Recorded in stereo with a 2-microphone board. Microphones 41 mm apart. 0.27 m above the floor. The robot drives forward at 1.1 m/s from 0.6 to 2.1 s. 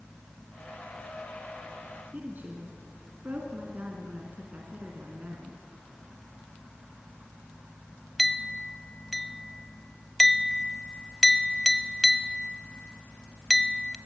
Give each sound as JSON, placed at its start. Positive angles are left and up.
{"t": 2.1, "sound": "a woman speaking", "side_deg": -45, "distance_m": 3.5}
{"t": 8.2, "sound": "a clink", "side_deg": 0, "distance_m": 0.7}